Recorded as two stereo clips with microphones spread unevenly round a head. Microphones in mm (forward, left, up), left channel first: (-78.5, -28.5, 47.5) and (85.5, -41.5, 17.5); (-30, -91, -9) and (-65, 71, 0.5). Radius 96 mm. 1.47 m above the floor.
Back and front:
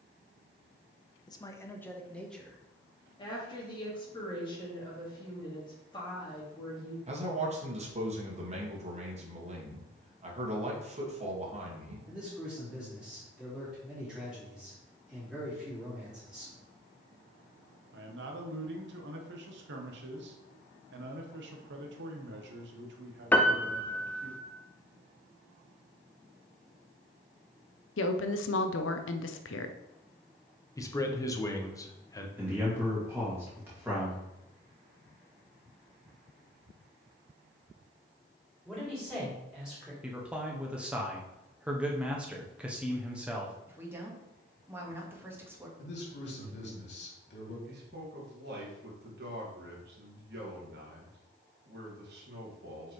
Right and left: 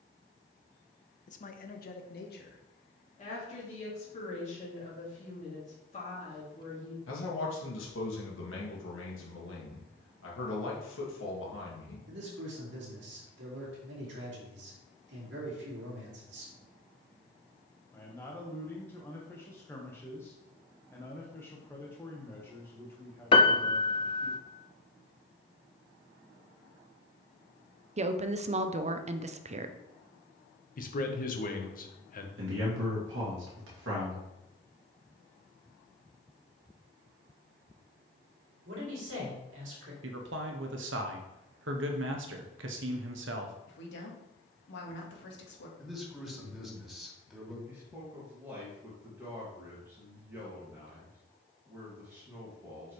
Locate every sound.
1.3 s a man speaking: 120° right, 0.8 m; by 2.6 s 95° right, 1.5 m
3.2 s a woman speaking: 125° right, 3 m
7.1 s a man speaking: 55° right, 1.9 m
12.1 s a man speaking: 85° left, 2.5 m
17.9 s a man speaking: straight ahead, 1.2 m
23.3 s a piano: 125° right, 0.6 m
28.0 s a woman speaking: 155° left, 0.6 m
30.8 s a man speaking: 115° right, 1.1 m
32.4 s a man speaking: 75° left, 2 m
38.6 s a man speaking: 85° left, 3 m
40.0 s a man speaking: 75° left, 0.9 m
43.7 s a woman speaking: 85° right, 1.7 m
45.8 s a man speaking: 170° right, 2.5 m
47.7 s a man speaking: 25° left, 2 m